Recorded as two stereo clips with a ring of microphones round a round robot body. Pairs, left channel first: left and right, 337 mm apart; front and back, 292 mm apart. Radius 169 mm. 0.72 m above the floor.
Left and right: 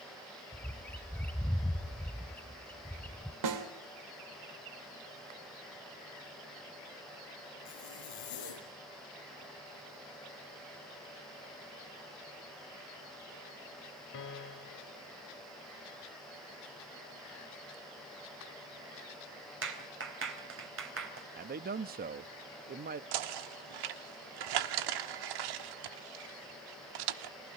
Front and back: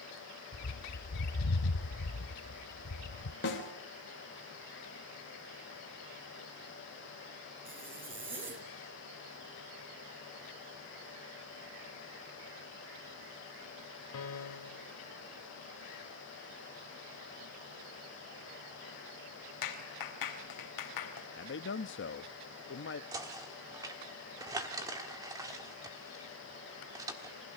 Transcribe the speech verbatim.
Had they done so, it might...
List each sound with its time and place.
0.5 s a bird: 5° left, 1.1 m
3.4 s a snare drum: 60° right, 3 m
7.7 s a zipper: 130° left, 9.5 m
14.1 s a piano: 35° left, 1.7 m
19.6 s a clap: 35° right, 3.5 m
21.4 s a man speaking: 35° right, 0.7 m
23.1 s knocking: 100° right, 1.3 m